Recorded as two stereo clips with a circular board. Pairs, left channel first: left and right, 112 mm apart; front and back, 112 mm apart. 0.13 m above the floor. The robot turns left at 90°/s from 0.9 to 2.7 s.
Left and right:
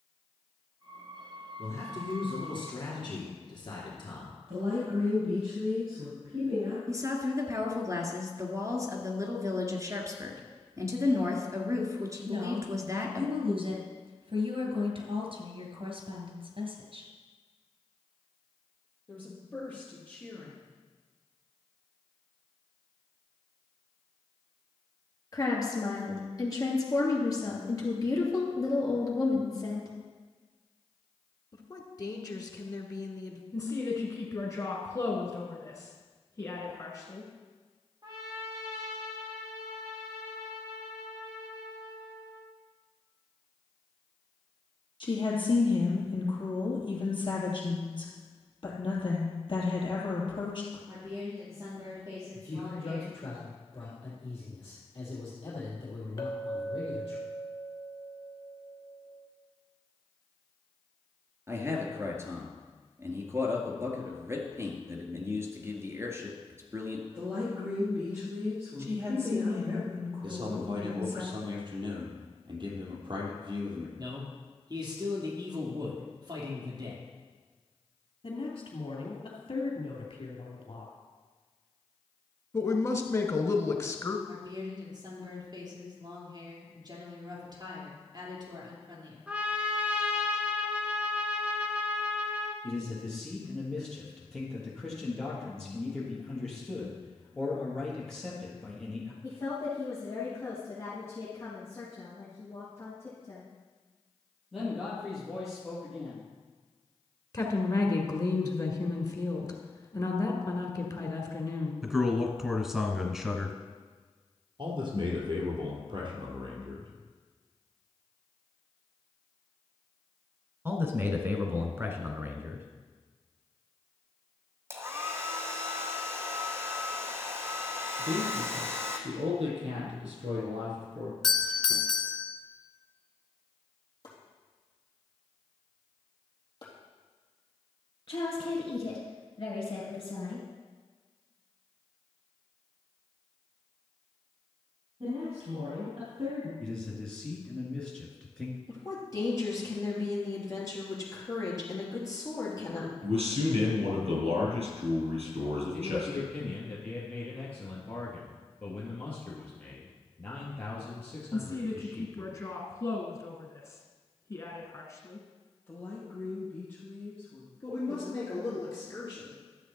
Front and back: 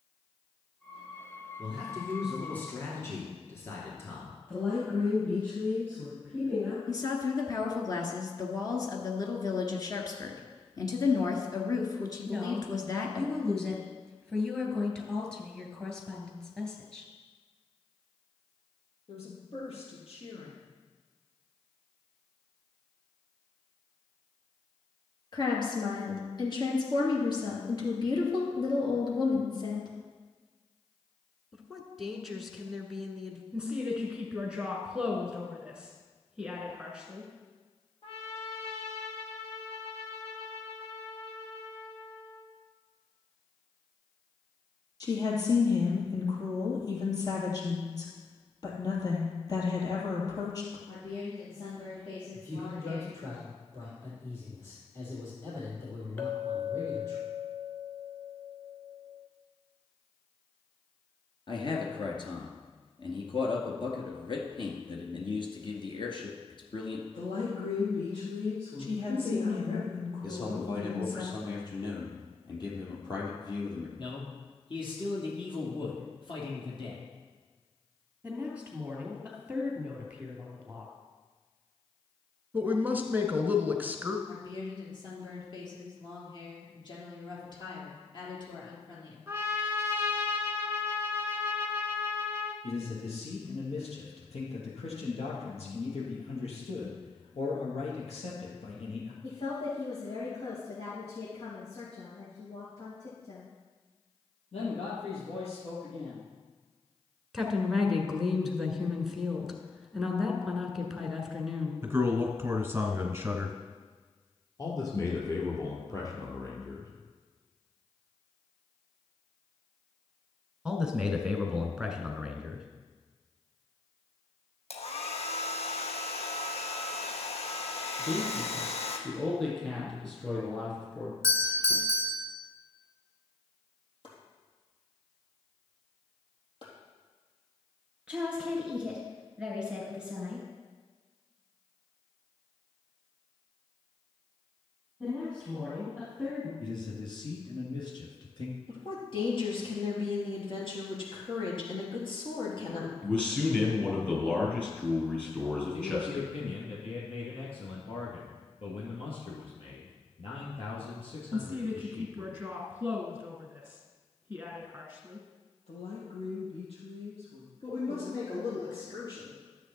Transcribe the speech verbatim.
We'll have to use a little strategy, decided Tom. The light green beech leaves were peeping out. He saw through the powerful glasses the walls of the little village of Sharpsburg, and to the north a roof which he believed no, was that of... You will lose it, for you are going to alter your correspondent's message. There was a burst of cheering. Crabbe smiled, and transforming herself into a beautiful little old woman, said, "But what dangers can there be in the... And see that you keep your jaw closed over this," he added harshly. She had seen him in cruel, even savage moods, but nothing that had ever approached her bearded, sunburned face of few yards of travel brought uneasiness, as it was evident that we were not on the regular trail. "I have it," cried Tom, and he caught up a bucket of red paint that had been used to give the airship its brilliant... The light green beech leaves... She had seen him. Guess I'll invite him over some afternoon and give him a private view of the... No, he is still in the evil wood, fighting the dead. The next morning, a third note appeared on the log. "But we must make a little excursion." Our bearded and sunburned faces, long hair, and generally rough attire added to our unfriendly appearance. It is a deceit and a mischief to think that the Christian doctrines can either be understood or aright accepted by any... He felt that he was very close to that which he had come in search of, and he walked on tiptoe. Then Godfrey's voice spoke again. Captain Wragge gleamed the human field, and on that unoccupied afternoon... The girl looked toward Usanga and shuddered. All this made a favorable impression on the Rangers. All this made a favorable impression on the Rangers. The only cat to destroy the last port. Charles can't eat it, very sad with a sigh. The next morning, a third... It is a deceit and a mischief to think... But what dangers can there be in the adventure which courage and a good sword cannot... Was soon in one of the largest jewelry stores of Chester. He was the opinion that they had made an excellent bargain, but when the muster was made, nine thousand six hundred... See that you keep your jaw closed over this, he added harshly. The light green beech leaves were... But we must make a little excursion.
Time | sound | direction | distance
1.6 | a man speaking | 160° left | 2.5 m
4.5 | a woman speaking | 75° right | 4.5 m
6.9 | a woman speaking | 40° right | 1.7 m
12.3 | a woman speaking | 85° right | 2 m
19.1 | a woman speaking | 15° left | 4 m
25.3 | a woman speaking | 40° left | 2.5 m
31.5 | a woman speaking | 95° left | 1.5 m
33.5 | a woman speaking | 105° left | 1.5 m
38.0 | a trumpet | 35° right | 3.5 m
45.0 | a woman speaking | 50° left | 3 m
50.9 | a woman speaking | 30° right | 3.5 m
52.3 | a man speaking | 55° left | 3.5 m
56.2 | a clink | 60° left | 1.2 m
61.5 | a man speaking | 30° right | 2 m
67.1 | a woman speaking | 20° right | 5 m
68.8 | a woman speaking | 25° right | 3 m
70.2 | a man speaking | 50° right | 3 m
74.0 | a man speaking | 40° right | 3 m
78.2 | a woman speaking | 105° left | 2.5 m
82.5 | a woman speaking | 125° left | 1.2 m
84.3 | a woman speaking | 45° right | 3.5 m
89.3 | a trumpet | 150° right | 1.4 m
92.6 | a man speaking | 5° left | 4 m
99.2 | a woman speaking | 25° left | 4.5 m
104.5 | a man speaking | straight ahead | 4 m
107.3 | a woman speaking | 95° left | 1.6 m
111.8 | a man speaking | 170° right | 1.1 m
114.6 | a man speaking | 55° right | 2.5 m
120.7 | a man speaking | 110° right | 1.2 m
124.7 | a hair dryer | 20° right | 1.2 m
128.0 | a man speaking | 80° right | 5 m
131.2 | a doorbell | 165° left | 1.5 m
134.0 | chopping | 40° left | 3.5 m
138.1 | a woman speaking | 100° left | 2 m
145.0 | a woman speaking | 80° right | 4 m
146.6 | a man speaking | 10° left | 1.8 m
148.7 | a woman speaking | 35° left | 3 m
153.0 | a man speaking | 80° right | 3.5 m
155.7 | a man speaking | 15° left | 2.5 m
161.3 | a woman speaking | 125° left | 1.8 m
165.7 | a woman speaking | 20° left | 5 m
167.6 | a woman speaking | 40° left | 4 m